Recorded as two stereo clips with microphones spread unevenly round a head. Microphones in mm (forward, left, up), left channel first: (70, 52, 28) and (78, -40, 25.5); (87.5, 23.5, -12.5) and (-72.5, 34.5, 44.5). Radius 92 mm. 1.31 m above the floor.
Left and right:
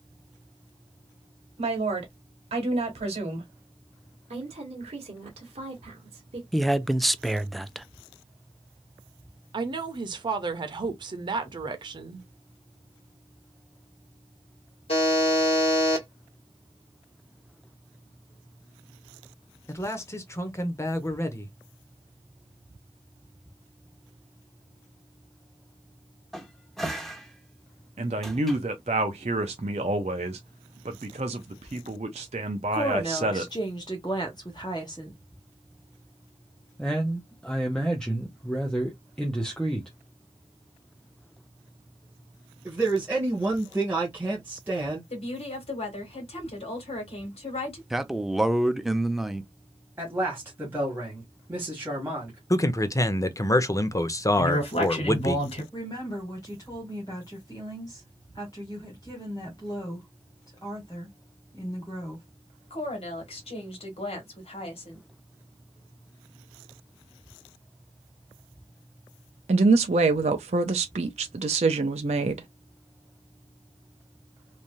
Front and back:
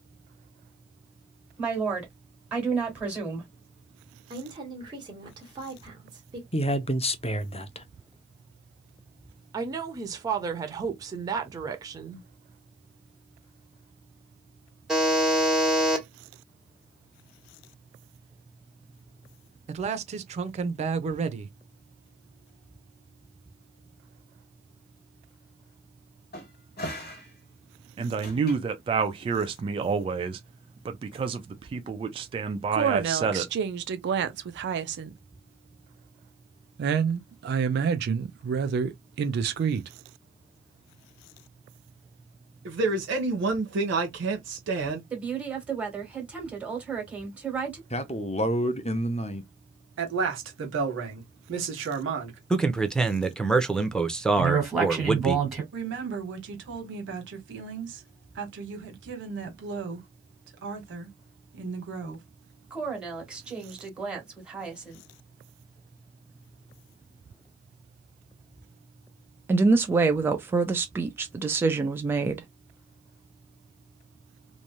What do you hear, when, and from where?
1.6 s a woman speaking: 100° right, 1.5 m
4.3 s a woman speaking: 115° right, 1.3 m
6.5 s a man speaking: 5° left, 0.5 m
9.5 s a woman speaking: 105° right, 0.7 m
14.9 s a buzzer: 95° left, 1.5 m
19.7 s a man speaking: 125° left, 0.6 m
26.3 s a cupboard door: 5° left, 1.0 m
28.0 s a man speaking: 125° right, 0.5 m
32.7 s a woman speaking: 160° left, 0.7 m
36.8 s a man speaking: straight behind, 0.6 m
42.6 s a man speaking: 155° right, 1.0 m
45.1 s a woman speaking: 90° left, 1.5 m
47.9 s a man speaking: straight ahead, 0.6 m
50.0 s a man speaking: 160° right, 1.4 m
52.5 s a man speaking: 55° left, 0.6 m
54.4 s a man speaking: 95° left, 1.7 m
55.7 s a woman speaking: 165° left, 1.4 m
62.7 s a woman speaking: 90° left, 1.5 m
69.5 s a woman speaking: 110° right, 0.5 m